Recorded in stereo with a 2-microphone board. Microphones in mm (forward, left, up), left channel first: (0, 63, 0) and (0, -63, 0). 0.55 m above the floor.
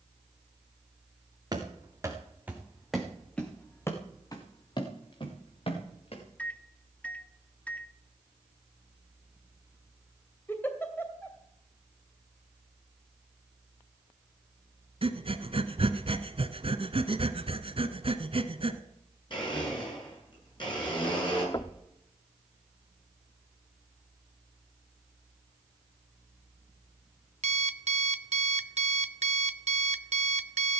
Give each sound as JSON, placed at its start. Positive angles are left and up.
{"t": 1.5, "sound": "running footsteps", "side_deg": -35, "distance_m": 2.5}
{"t": 6.4, "sound": "a microwave", "side_deg": 10, "distance_m": 0.6}
{"t": 10.5, "sound": "a giggle", "side_deg": 15, "distance_m": 2.0}
{"t": 15.0, "sound": "breathing", "side_deg": -50, "distance_m": 1.0}
{"t": 19.3, "sound": "a blender", "side_deg": 40, "distance_m": 9.0}
{"t": 21.5, "sound": "knocking", "side_deg": 35, "distance_m": 0.5}
{"t": 27.4, "sound": "an alarm clock", "side_deg": -65, "distance_m": 0.6}